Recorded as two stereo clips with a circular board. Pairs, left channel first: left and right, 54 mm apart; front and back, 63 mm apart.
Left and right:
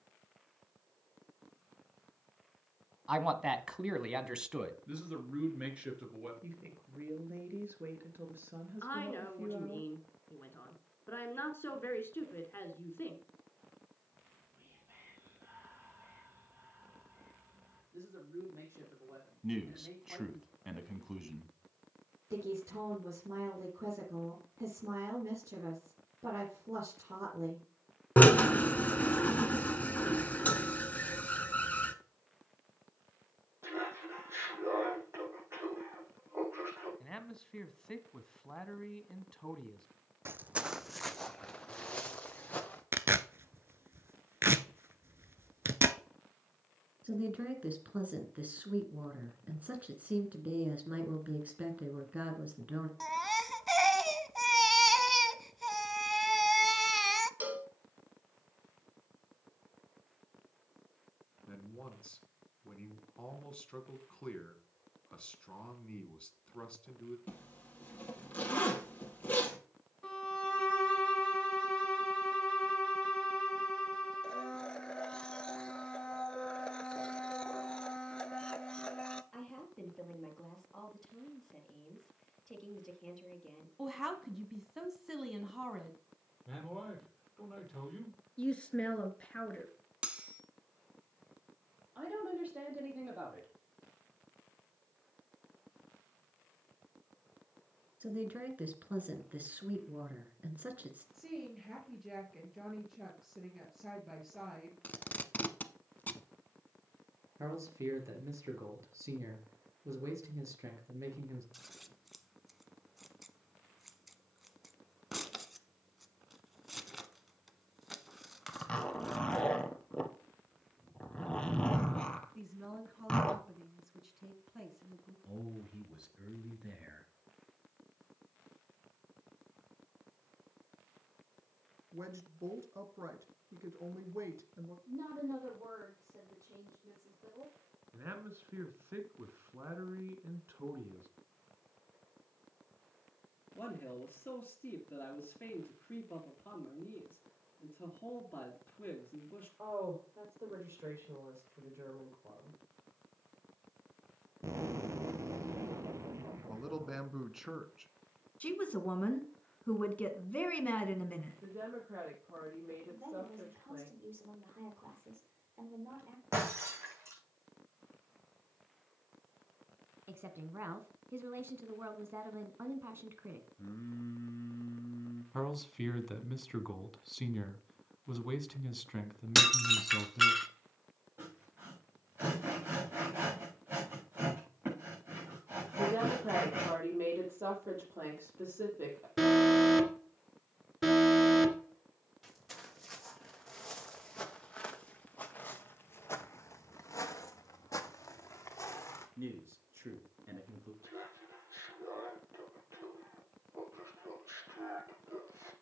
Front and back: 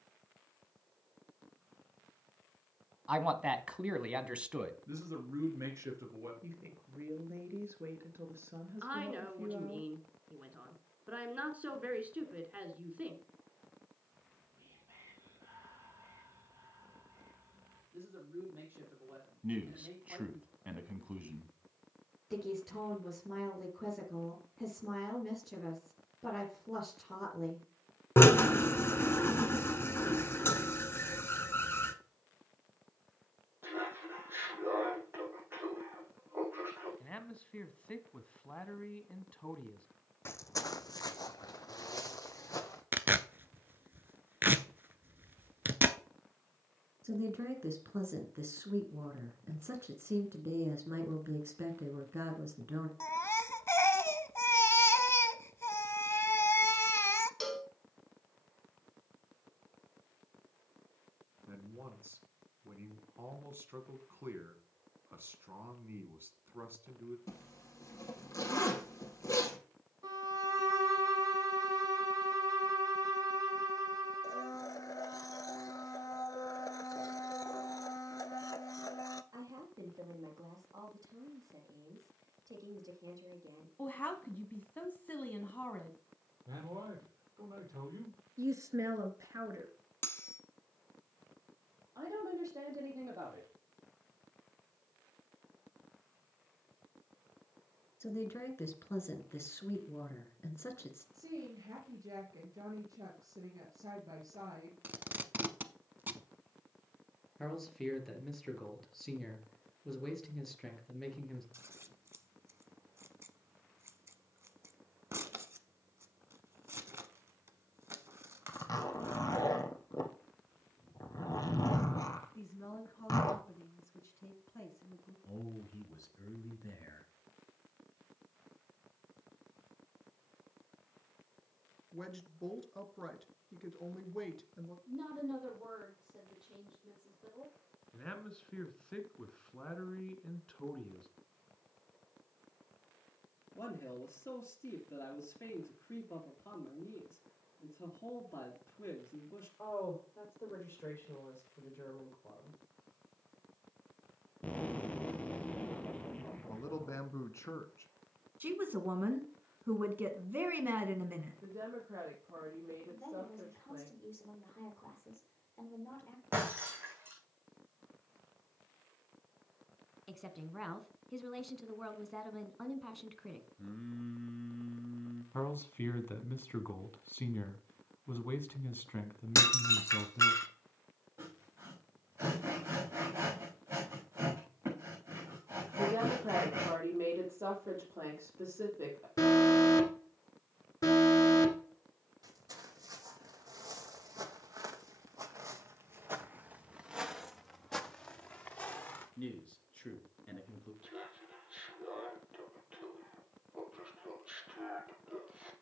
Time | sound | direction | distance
3.1 | a man speaking | 140° right | 1.1 m
4.9 | a man speaking | 155° right | 3 m
6.4 | a woman speaking | 135° right | 2.5 m
8.8 | a woman speaking | 120° left | 2 m
14.1 | whispering | 130° right | 6.5 m
17.9 | a man speaking | 120° right | 7.5 m
19.4 | a man speaking | 160° right | 1.3 m
22.3 | a woman speaking | 90° right | 4 m
28.2 | a drill | 40° left | 0.9 m
33.6 | laughter | 125° right | 7 m
37.0 | a man speaking | 35° left | 1.0 m
40.2 | footsteps | 50° right | 0.5 m
42.9 | tearing paper | 125° right | 0.7 m
47.0 | a woman speaking | 145° right | 2 m
53.0 | a baby crying | straight ahead | 0.7 m
57.4 | a cowbell | 80° right | 1.0 m
61.5 | a man speaking | 150° left | 1.9 m
67.3 | a zipper | 35° left | 2 m
70.0 | a violin | 165° left | 2.5 m
74.2 | a blender | 20° left | 0.6 m
79.3 | a woman speaking | 175° left | 3.5 m
83.8 | a woman speaking | 15° right | 1.2 m
86.5 | a man speaking | straight behind | 5 m
88.4 | a woman speaking | 160° left | 2.5 m
90.0 | cutlery clinking | 30° right | 0.8 m
92.0 | a woman speaking | 150° right | 6 m
98.0 | a woman speaking | 35° right | 2.5 m
101.1 | a woman speaking | 170° right | 3.5 m
104.8 | tape being pulled | 135° left | 0.7 m
107.4 | a man speaking | 85° right | 3.5 m
111.5 | scissors | 175° right | 1.0 m
118.5 | a zipper | 20° left | 1.6 m
122.3 | a woman speaking | 10° right | 2.5 m
125.2 | a man speaking | 20° right | 3.5 m
131.9 | a woman speaking | 85° right | 1.9 m
134.9 | a woman speaking | 100° right | 5 m
137.9 | a man speaking | 70° right | 1.7 m
143.6 | a man speaking | 40° left | 2.5 m
149.6 | a woman speaking | 50° right | 5 m
154.4 | an explosion | 65° right | 1.0 m
156.5 | a man speaking | 10° right | 1.5 m
158.4 | a woman speaking | 140° left | 1.8 m
161.4 | a woman speaking | 135° right | 6.5 m
162.9 | a woman speaking | 50° right | 5 m
166.3 | breaking glass | 125° right | 5.5 m
170.1 | a woman speaking | 85° right | 1.6 m
173.6 | singing | 75° left | 1.8 m
175.3 | a man speaking | 5° left | 1.4 m
179.3 | dishes clattering | straight ahead | 1.1 m
181.2 | sawing | 135° right | 7 m
185.8 | a woman speaking | 130° right | 7 m
189.2 | an alarm | straight ahead | 2.5 m
192.2 | footsteps | straight behind | 3.5 m
199.2 | a man speaking | 65° right | 3 m
200.8 | laughter | 105° right | 6.5 m